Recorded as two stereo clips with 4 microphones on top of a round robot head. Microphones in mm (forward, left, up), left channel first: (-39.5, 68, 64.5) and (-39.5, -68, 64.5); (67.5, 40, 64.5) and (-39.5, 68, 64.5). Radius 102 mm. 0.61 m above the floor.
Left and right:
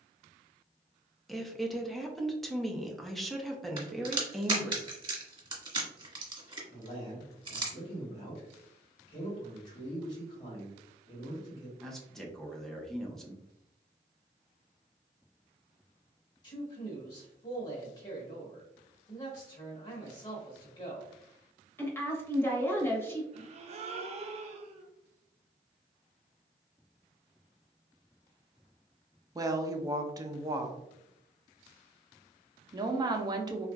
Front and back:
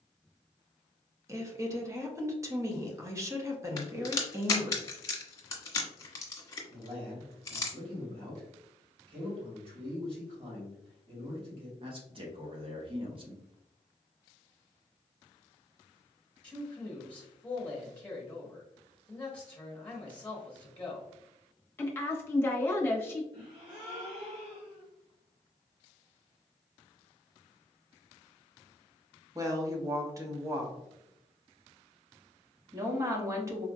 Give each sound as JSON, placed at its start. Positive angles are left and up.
{"t": 1.3, "sound": "a woman speaking", "azimuth_deg": 175, "distance_m": 0.8}
{"t": 3.8, "sound": "a crack", "azimuth_deg": -55, "distance_m": 1.5}
{"t": 6.7, "sound": "a man speaking", "azimuth_deg": 145, "distance_m": 1.9}
{"t": 11.8, "sound": "a man speaking", "azimuth_deg": 175, "distance_m": 1.0}
{"t": 16.4, "sound": "a man speaking", "azimuth_deg": 60, "distance_m": 1.2}
{"t": 21.8, "sound": "a woman speaking", "azimuth_deg": 35, "distance_m": 1.1}
{"t": 23.3, "sound": "a gasp", "azimuth_deg": -135, "distance_m": 0.6}
{"t": 29.4, "sound": "a woman speaking", "azimuth_deg": -145, "distance_m": 0.7}
{"t": 32.7, "sound": "a woman speaking", "azimuth_deg": -140, "distance_m": 0.8}